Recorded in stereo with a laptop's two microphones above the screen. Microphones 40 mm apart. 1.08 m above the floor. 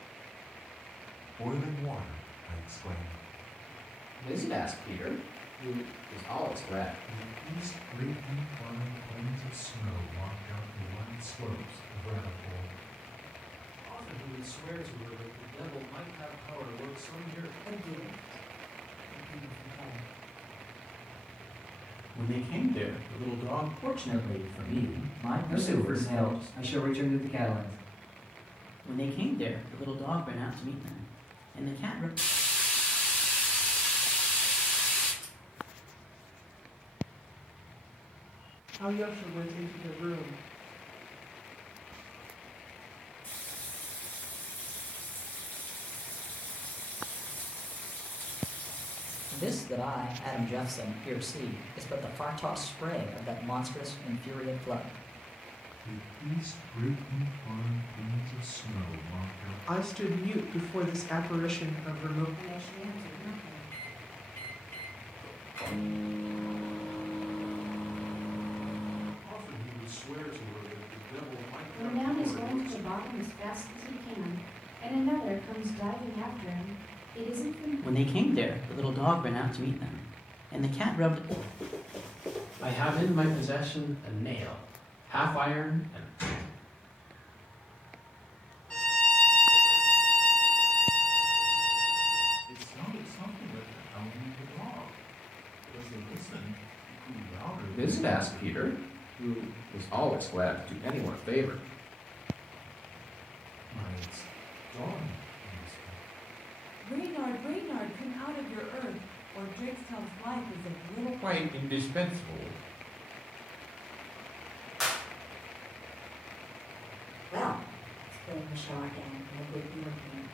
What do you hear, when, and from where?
1.4 s a man speaking: 80° left, 1.3 m
4.2 s a man speaking: 50° left (ahead or behind), 1.1 m
7.1 s a man speaking: 75° left (ahead or behind), 1.2 m
13.8 s a man speaking: 20° left (ahead or behind), 1.0 m
17.6 s a woman speaking: 10° left (ahead or behind), 0.9 m
22.1 s a man speaking: 55° left (ahead or behind), 1.0 m
23.8 s a man speaking: 25° left (ahead or behind), 0.7 m
25.5 s a man speaking: 50° left (ahead or behind), 1.2 m
28.9 s a man speaking: 45° left (ahead or behind), 0.6 m
32.2 s frying: 25° left (ahead or behind), 0.8 m
35.2 s scissors: 10° left (ahead or behind), 1.2 m
38.8 s a woman speaking: 35° right (ahead or behind), 0.6 m
43.2 s a running tap: 50° left (ahead or behind), 0.6 m
49.3 s a man speaking: centre (ahead or behind), 0.7 m
55.8 s a man speaking: 55° left (ahead or behind), 1.3 m
59.7 s a woman speaking: 15° left (ahead or behind), 0.5 m
62.4 s a woman speaking: 30° left (ahead or behind), 0.9 m
63.7 s a microwave: 85° left, 1.4 m
69.2 s a man speaking: 55° left (ahead or behind), 1.0 m
71.8 s a woman speaking: 45° right (ahead or behind), 0.9 m
77.8 s a man speaking: 20° left (ahead or behind), 0.6 m
81.3 s running footsteps: 20° left (ahead or behind), 1.3 m; by 83.4 s 15° right (ahead or behind), 1.2 m
82.6 s a man speaking: 65° left (ahead or behind), 1.0 m
86.2 s a gunshot: 55° left (ahead or behind), 1.5 m
88.7 s a violin: 25° left (ahead or behind), 1.2 m
92.5 s a man speaking: 65° left (ahead or behind), 1.0 m
97.7 s a man speaking: 50° left (ahead or behind), 0.5 m
103.7 s a man speaking: 50° left (ahead or behind), 0.9 m
106.8 s a woman speaking: 50° left (ahead or behind), 0.6 m
111.2 s a man speaking: 45° right (ahead or behind), 0.6 m
114.8 s a clap: 5° right (ahead or behind), 0.7 m
117.3 s a woman speaking: 65° left (ahead or behind), 1.2 m